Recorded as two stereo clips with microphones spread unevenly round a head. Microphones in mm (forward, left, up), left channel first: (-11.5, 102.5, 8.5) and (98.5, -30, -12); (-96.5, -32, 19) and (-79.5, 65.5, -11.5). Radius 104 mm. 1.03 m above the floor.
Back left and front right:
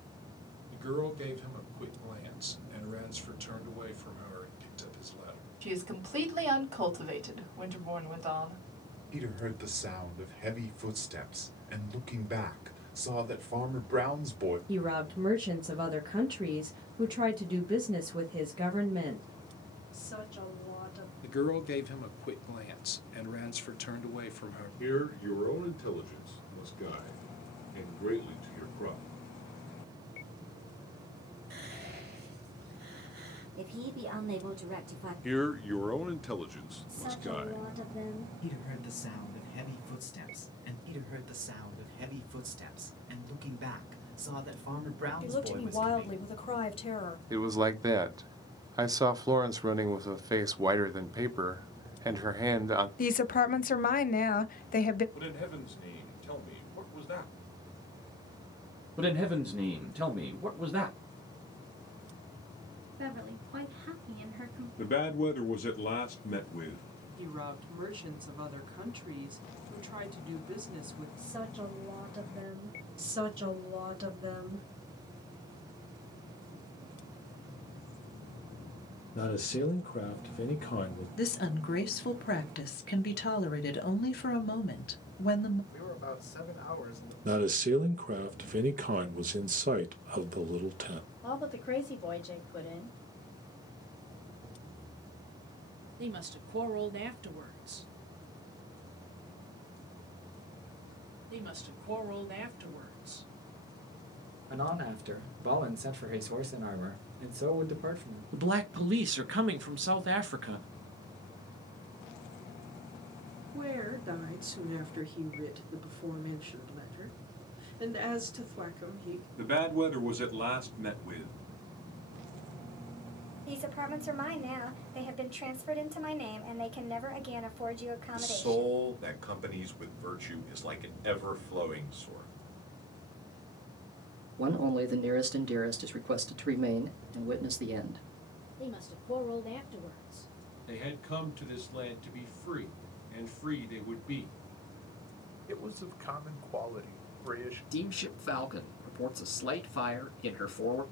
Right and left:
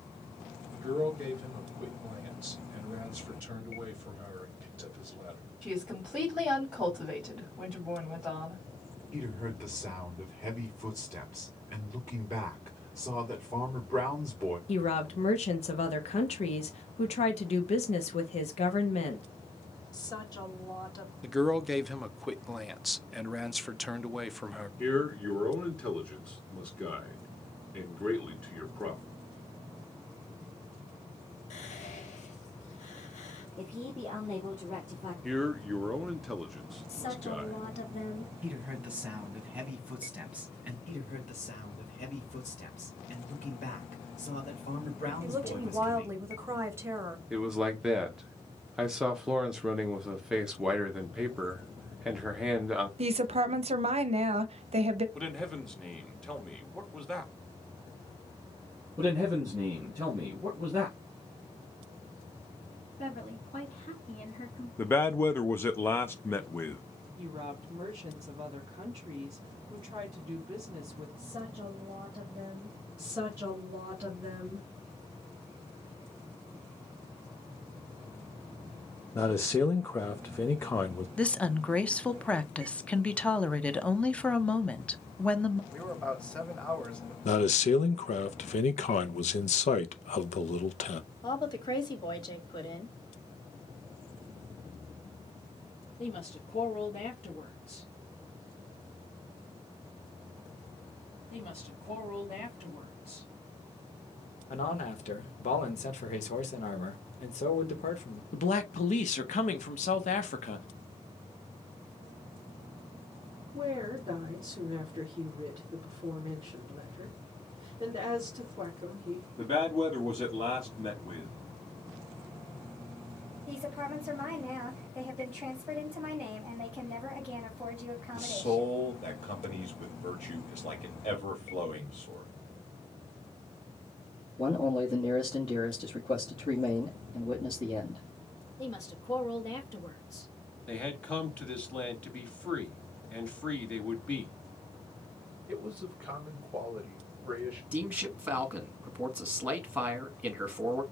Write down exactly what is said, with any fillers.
The girl gave him a quick glance, and Ransford turned away from her and picked up his letter. She is completely uncultivated, Winterbourne went on. Peter heard the sound of heavy footsteps, and looking back, saw that Farmer Brown's boy... He robbed merchants of other countries who tried to do business with his government. Such a lot of... The girl gave him a quick glance, and Ransford turned away from her. Here, your own intelligence must guide, and greatly to your profit. If he be unable to rectify... Here, your own intelligence must guide. Such a lot of them. Peter heard the sound of heavy footsteps, and Peter heard the sound of heavy footsteps, and looking back, saw that Farmer Brown's boy was coming. He looked at me wildly with a cry of terror. It was like that. I saw Florence running with a face whiter than paper, and her hand on... These apartments are mine now. They have been... But in heaven's name, tell me, what was that? But in heaven's name, tell me, what was that? Beverly, quite happy in her... The bad weather was at last met with. He robbed merchants of other countries who tried to do business with... Such a lot of them. Such a lot of them. Not a sailing craft of any kind was... This ungraceful practice can be tolerated only for a moment when the... We were about seven hours... Not a sailing craft of any kind was in sight of the little tent. All but the crazy boy Jake put in. They must have quarreled afterwards. They must have quarreled afterwards. Anon after, Balin sent for his horse and armor, and so would depart from them. The black police are coming from South Africa. Ware died soon after he writ the before-mentioned letter, and as to Thwackum, he... The bad weather was at last met with. These apartments are mine now. They have been transferred into my name, and they can never again afford you accommodation. The soul that accompanies with virtue is like an ever-flowing sword. One only, the nearest and dearest, is requested to remain and witness the end. They must have quarreled afterwards. They had come to this land to be free, and free they would be. It was of common quality, grayish. Steamship Falcon reports a slight fire in her forward.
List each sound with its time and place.
0.7 s a man speaking: 5° left, 2.5 m
5.6 s a woman speaking: 5° right, 2.5 m
9.1 s a man speaking: 25° right, 2.5 m
14.7 s a woman speaking: 110° right, 0.8 m
19.9 s a woman speaking: 155° right, 2 m
21.2 s a man speaking: 155° left, 0.5 m
24.8 s a man speaking: 175° right, 1.8 m
31.5 s whispering: 85° right, 1.3 m
33.6 s a woman speaking: 25° right, 1.6 m
35.2 s a man speaking: 25° left, 0.5 m
36.9 s a woman speaking: 110° right, 1.1 m
38.4 s a man speaking: 145° left, 1.3 m
40.9 s a man speaking: 55° right, 1.4 m
45.2 s a woman speaking: 80° left, 0.9 m
47.3 s a man speaking: 10° left, 0.6 m
53.0 s a woman speaking: 85° left, 0.7 m
55.1 s a man speaking: 170° left, 1.6 m
59.0 s a man speaking: 20° left, 1.7 m
63.0 s a woman speaking: 35° right, 1.4 m
64.8 s a man speaking: 175° right, 0.6 m
67.2 s a woman speaking: 10° left, 1.7 m
71.2 s a woman speaking: 10° left, 1.3 m
73.0 s a woman speaking: 5° left, 2.5 m
79.2 s a man speaking: 170° right, 0.7 m
81.2 s a woman speaking: 175° left, 0.8 m
85.7 s a man speaking: 175° left, 1.5 m
87.2 s a man speaking: 100° right, 0.5 m
91.2 s a woman speaking: 150° right, 1.8 m
96.0 s a woman speaking: 35° right, 1.0 m
101.3 s a woman speaking: 35° right, 2.5 m
104.5 s a man speaking: 90° right, 1.1 m
108.3 s a man speaking: 80° right, 0.8 m
113.5 s a woman speaking: 10° left, 2 m
119.4 s a man speaking: 25° right, 1.6 m
123.5 s a woman speaking: 5° left, 1.8 m
128.1 s a man speaking: 45° right, 1.7 m
134.4 s a man speaking: 30° right, 1.3 m
138.6 s a woman speaking: 160° right, 1.2 m
140.7 s a man speaking: straight behind, 2.0 m
145.5 s a man speaking: 20° left, 1.1 m
147.7 s a man speaking: 150° left, 1.6 m